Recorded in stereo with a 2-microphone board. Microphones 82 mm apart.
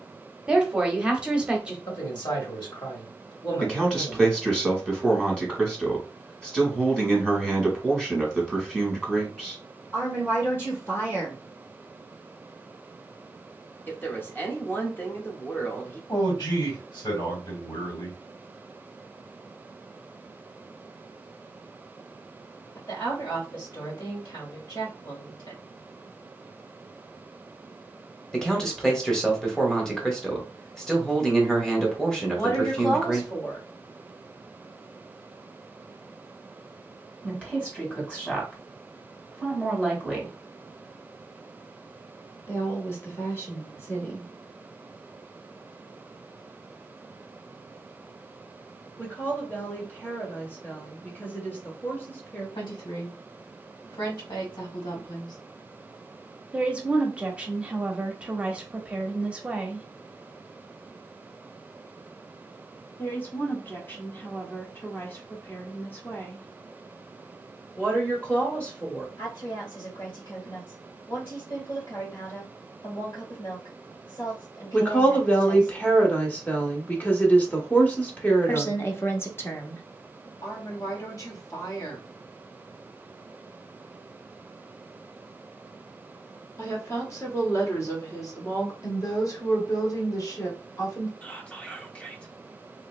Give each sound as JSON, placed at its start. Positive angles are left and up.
{"t": 0.5, "sound": "a woman speaking", "side_deg": -10, "distance_m": 0.9}
{"t": 1.9, "sound": "a man speaking", "side_deg": 70, "distance_m": 2.5}
{"t": 3.6, "sound": "a man speaking", "side_deg": 10, "distance_m": 1.7}
{"t": 9.9, "sound": "a woman speaking", "side_deg": 25, "distance_m": 1.7}
{"t": 13.9, "sound": "a woman speaking", "side_deg": 25, "distance_m": 1.0}
{"t": 16.1, "sound": "a man speaking", "side_deg": 60, "distance_m": 2.5}
{"t": 22.8, "sound": "a woman speaking", "side_deg": 60, "distance_m": 2.0}
{"t": 28.3, "sound": "a man speaking", "side_deg": 5, "distance_m": 1.2}
{"t": 32.4, "sound": "a woman speaking", "side_deg": 45, "distance_m": 1.5}
{"t": 37.2, "sound": "a woman speaking", "side_deg": 15, "distance_m": 1.8}
{"t": 42.5, "sound": "a woman speaking", "side_deg": 30, "distance_m": 1.5}
{"t": 49.0, "sound": "a woman speaking", "side_deg": 25, "distance_m": 1.8}
{"t": 52.5, "sound": "a woman speaking", "side_deg": 70, "distance_m": 2.5}
{"t": 56.5, "sound": "a woman speaking", "side_deg": -15, "distance_m": 0.8}
{"t": 63.0, "sound": "a woman speaking", "side_deg": 25, "distance_m": 1.0}
{"t": 67.8, "sound": "a woman speaking", "side_deg": 15, "distance_m": 1.4}
{"t": 69.2, "sound": "a woman speaking", "side_deg": 55, "distance_m": 2.0}
{"t": 74.7, "sound": "a woman speaking", "side_deg": 20, "distance_m": 1.0}
{"t": 78.5, "sound": "a woman speaking", "side_deg": 30, "distance_m": 0.7}
{"t": 80.4, "sound": "a woman speaking", "side_deg": 45, "distance_m": 1.5}
{"t": 86.6, "sound": "a woman speaking", "side_deg": 40, "distance_m": 1.6}
{"t": 88.8, "sound": "a woman speaking", "side_deg": 45, "distance_m": 1.3}
{"t": 91.2, "sound": "whispering", "side_deg": 15, "distance_m": 0.7}